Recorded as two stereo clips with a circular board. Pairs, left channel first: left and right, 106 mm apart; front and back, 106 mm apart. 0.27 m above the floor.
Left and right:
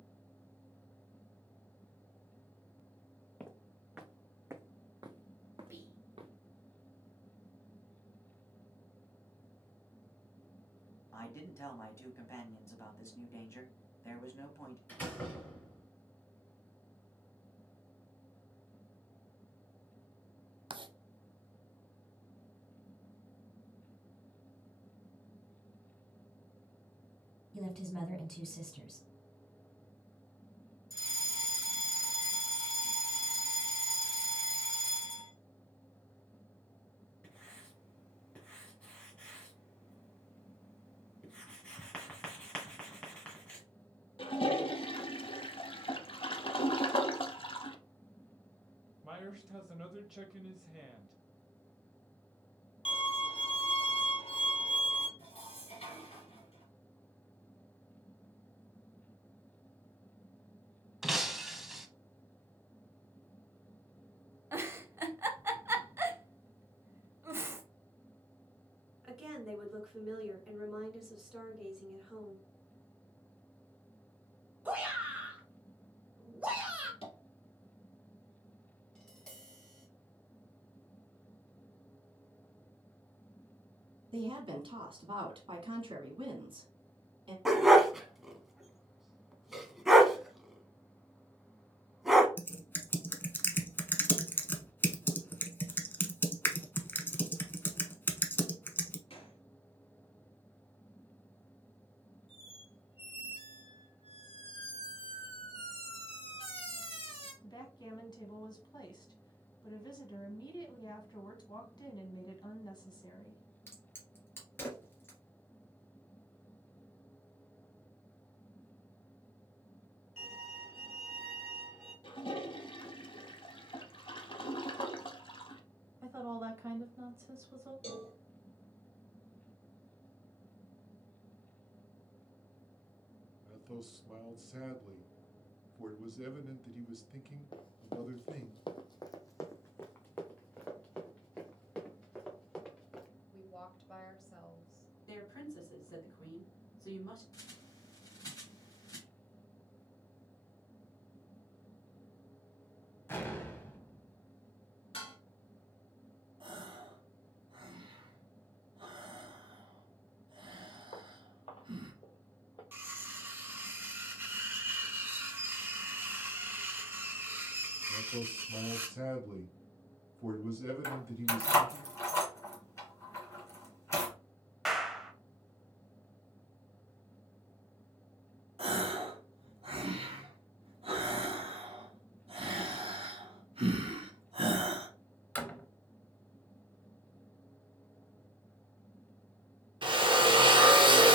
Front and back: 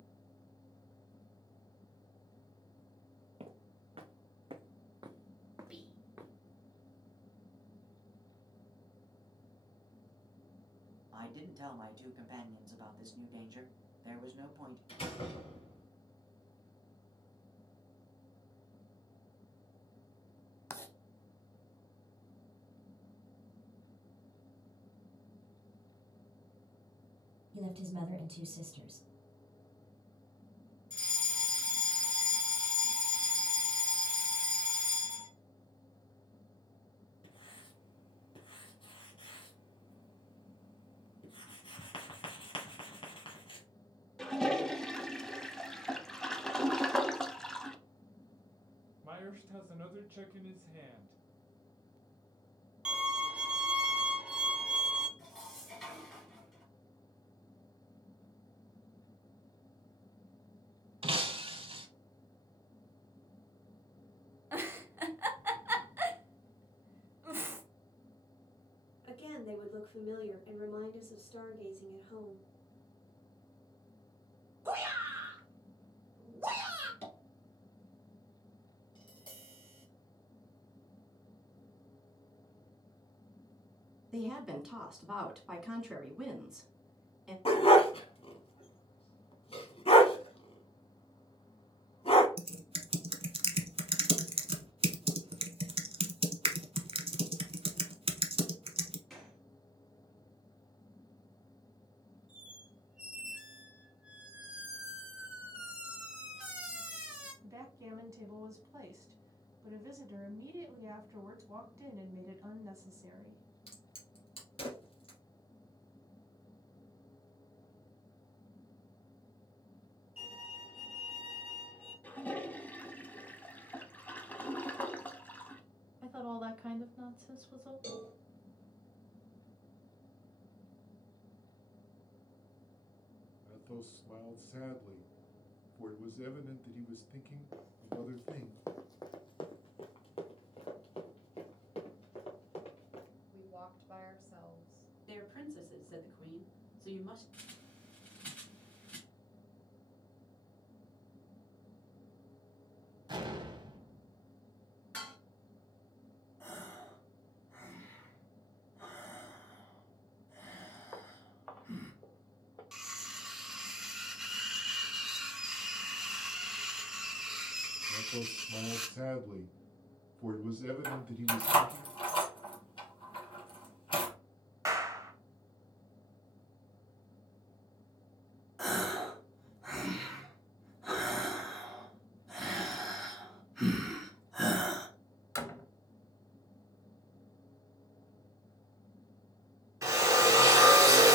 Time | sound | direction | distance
3.4 | footsteps | 170° left | 1.0 m
5.7 | whispering | 110° right | 1.0 m
11.1 | a man speaking | 145° left | 1.3 m
14.9 | a door slam | 15° left | 2.5 m
20.7 | writing | 65° right | 0.5 m
27.5 | a woman speaking | 170° left | 2 m
30.9 | a fire alarm | 70° left | 2.5 m
37.2 | writing | 15° left | 1.8 m
44.2 | a toilet flushing | 85° left | 0.6 m
49.0 | a man speaking | 165° right | 0.9 m
52.9 | a violin | 100° left | 0.7 m
55.2 | dishes clattering | 85° left | 2 m
61.0 | breaking glass | 175° right | 0.7 m
64.5 | a giggle | 130° right | 0.6 m
69.0 | a woman speaking | 5° right | 2.5 m
74.7 | a shout | 145° right | 1.3 m
77.0 | tapping | 65° left | 2.5 m
79.0 | tapping | 10° left | 2 m
84.1 | a woman speaking | 95° right | 2 m
87.5 | a dog barking | 5° right | 0.9 m
92.4 | typing on a keyboard | 160° left | 0.6 m
99.1 | a gunshot | 85° left | 1.5 m
102.3 | a squeak | 100° left | 1.8 m
107.4 | a woman speaking | 125° left | 1.7 m
113.7 | a crack | 20° left | 2 m
120.2 | a violin | 5° left | 2.5 m
122.0 | a toilet flushing | 70° left | 0.6 m
126.0 | a woman speaking | 120° right | 1.2 m
127.8 | a cowbell | 70° left | 3 m
133.4 | a man speaking | 10° right | 0.9 m
137.5 | running footsteps | 125° left | 0.8 m
143.3 | a woman speaking | 170° left | 1.1 m
145.1 | a woman speaking | 45° left | 2.5 m
147.3 | a bird | 65° left | 1.7 m
153.1 | an explosion | 155° left | 0.9 m
154.9 | dishes clattering | 75° left | 2.5 m
156.4 | a gasp | 65° right | 1.3 m
160.9 | footsteps | 90° left | 1.7 m
162.7 | cutlery clinking | 105° right | 0.7 m
167.9 | a man speaking | 115° right | 1.7 m
170.8 | keys jangling | 30° left | 2.5 m
174.7 | a clap | 175° right | 0.7 m
178.6 | a gasp | 90° right | 1.2 m
185.3 | a door slam | 30° left | 0.7 m
189.8 | a drill | 120° right | 1.2 m